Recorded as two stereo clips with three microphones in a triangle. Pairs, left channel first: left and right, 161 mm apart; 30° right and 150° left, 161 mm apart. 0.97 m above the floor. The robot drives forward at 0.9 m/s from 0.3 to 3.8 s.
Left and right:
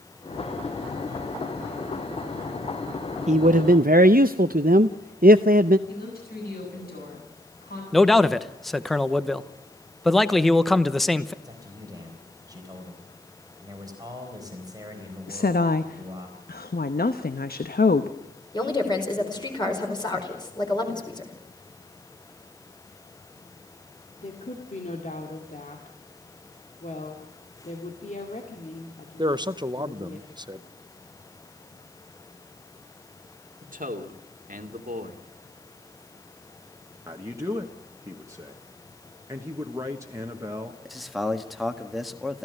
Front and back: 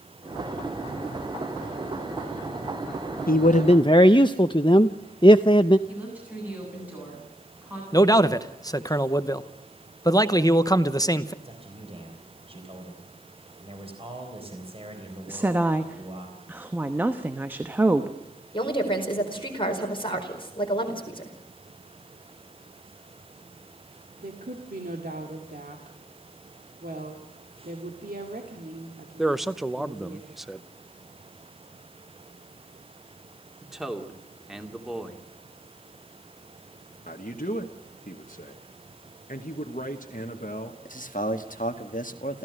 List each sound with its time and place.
3.3 s a man speaking: 45° right, 0.8 m; by 5.8 s 90° right, 0.6 m
5.9 s a woman speaking: 70° left, 10 m
7.9 s a man speaking: 5° left, 0.9 m
11.4 s a man speaking: 155° right, 3.5 m
15.3 s a woman speaking: 75° left, 0.9 m
18.5 s a woman speaking: 25° left, 4.5 m
24.2 s a woman speaking: 130° left, 2 m
29.2 s a man speaking: 125° right, 0.7 m
33.6 s a man speaking: 125° right, 2 m
37.1 s a man speaking: 20° right, 1.3 m
40.9 s a man speaking: straight ahead, 1.5 m